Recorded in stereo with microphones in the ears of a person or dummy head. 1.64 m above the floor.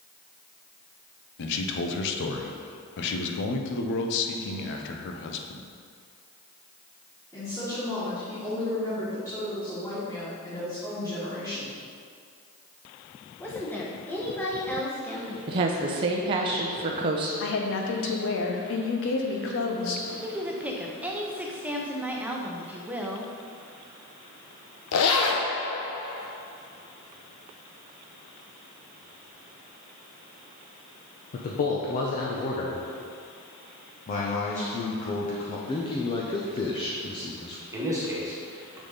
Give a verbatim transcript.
And she told her story, how she was going through the world seeking after her husband. In such a moment, he only remembered that Toto was a white man in its own generation. Wasn't there anybody else down here? It has the same passion for coast. I had nothing to wear, and you gave me clothes. I'll give you the pick of any six stamps in my album, if you will. But the bolt was out of order. My eyes grew cold, thinking like a fish. In this case,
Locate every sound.
1.4 s a man speaking: 65° left (ahead or behind), 0.9 m
7.3 s a woman speaking: 15° left (ahead or behind), 3 m
13.4 s a woman speaking: 10° left (ahead or behind), 1.4 m
15.5 s a woman speaking: 30° right (ahead or behind), 0.6 m
17.4 s a woman speaking: 65° left (ahead or behind), 1.1 m
20.2 s a woman speaking: 10° right (ahead or behind), 0.9 m
24.9 s a zipper: 70° left (ahead or behind), 1.1 m
31.3 s a man speaking: 40° left (ahead or behind), 0.8 m
34.1 s a man speaking: 40° left (ahead or behind), 1.0 m
35.7 s a man speaking: 25° left (ahead or behind), 0.7 m
37.7 s a man speaking: 15° right (ahead or behind), 1.7 m